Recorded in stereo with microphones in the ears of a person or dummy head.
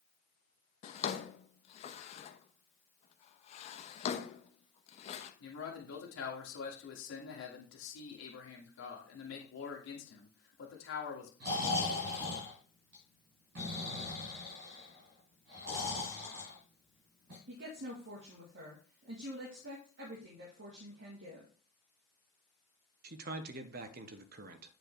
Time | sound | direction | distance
0.8 | a drawer | 35° left (ahead or behind) | 0.8 m
5.4 | a man speaking | 75° left (ahead or behind) | 1.8 m
11.4 | snoring | 65° right (ahead or behind) | 4 m
17.5 | a woman speaking | 65° right (ahead or behind) | 1.4 m
23.0 | a man speaking | 45° right (ahead or behind) | 0.8 m